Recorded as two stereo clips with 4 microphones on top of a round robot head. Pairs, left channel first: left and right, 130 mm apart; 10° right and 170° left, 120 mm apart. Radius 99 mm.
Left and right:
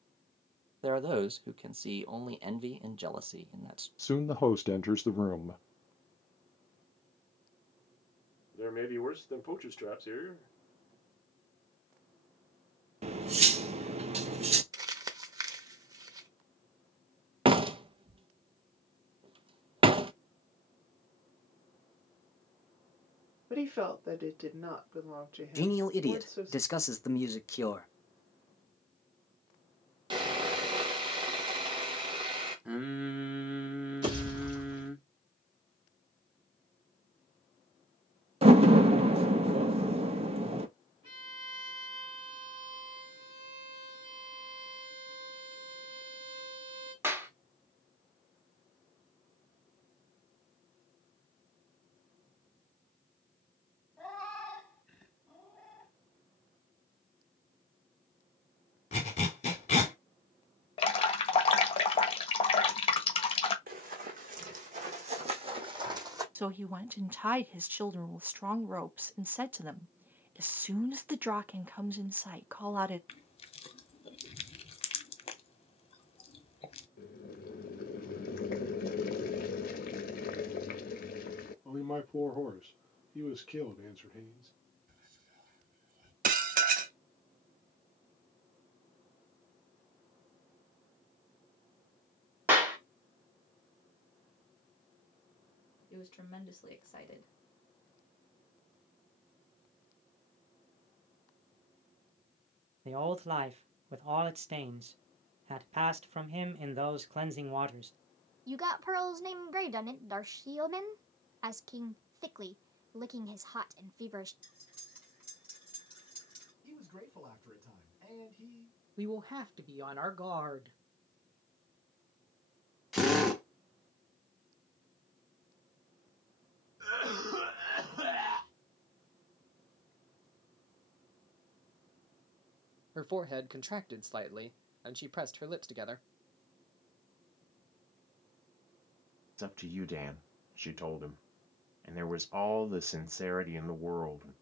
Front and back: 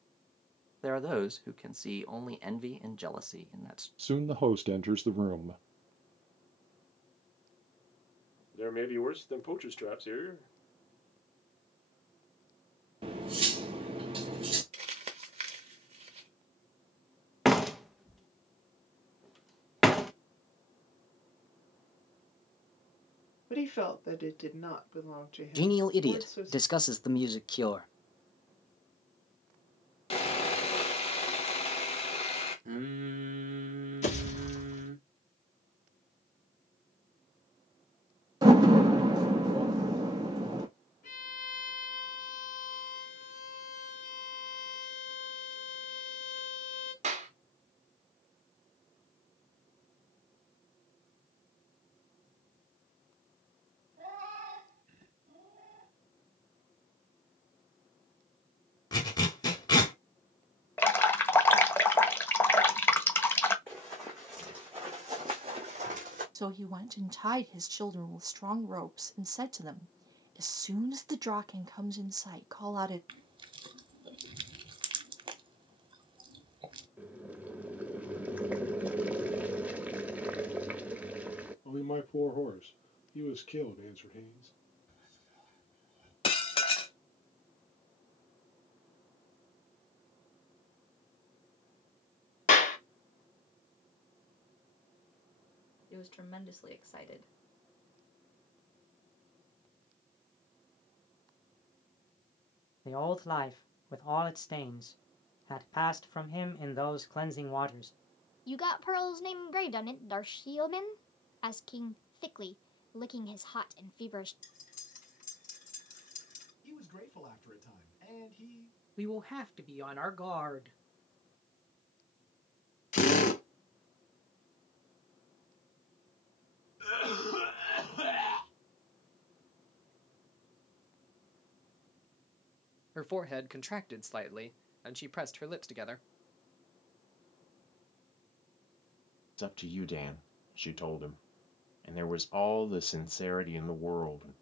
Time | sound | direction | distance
0.8 | a man speaking | 110° right | 0.7 m
4.0 | a man speaking | 155° left | 0.5 m
8.5 | a man speaking | 25° left | 1.8 m
13.0 | cutlery clinking | 135° right | 0.5 m
14.7 | crumpling | 145° right | 0.6 m
17.4 | a door slam | 100° right | 0.5 m
23.5 | a woman speaking | 20° right | 2.5 m
25.6 | a man speaking | 30° left | 0.6 m
30.1 | sawing | 40° right | 1.6 m
32.6 | singing | 170° right | 1.1 m
34.0 | a pop | 30° right | 2 m
38.4 | a door slam | 130° right | 1.0 m
41.0 | a violin | 30° right | 2.0 m
47.0 | a clap | 165° right | 1.3 m
54.0 | a cat meowing | 175° left | 1.2 m
58.9 | a zipper | 45° left | 2.5 m
60.8 | dripping | 55° left | 1.2 m
63.7 | running footsteps | 95° right | 2.5 m
66.3 | a woman speaking | 160° right | 0.8 m
73.1 | crushing | 130° left | 0.9 m
77.0 | boiling | 90° left | 0.7 m
81.7 | a man speaking | straight ahead | 1.2 m
84.9 | whispering | 100° right | 2.5 m
86.2 | dishes clattering | 65° right | 0.6 m
92.5 | a clap | 15° right | 1.5 m
95.9 | a woman speaking | 30° left | 2 m
102.8 | a man speaking | 60° right | 0.8 m
108.5 | a woman speaking | 40° right | 0.5 m
114.4 | cutlery clinking | 10° right | 3 m
116.6 | a man speaking | 15° right | 3 m
119.0 | a man speaking | 105° right | 0.9 m
122.9 | a drill | straight ahead | 1.1 m
126.8 | a cough | 35° right | 1.5 m
132.9 | a man speaking | 100° right | 0.6 m
139.4 | a man speaking | 25° right | 0.9 m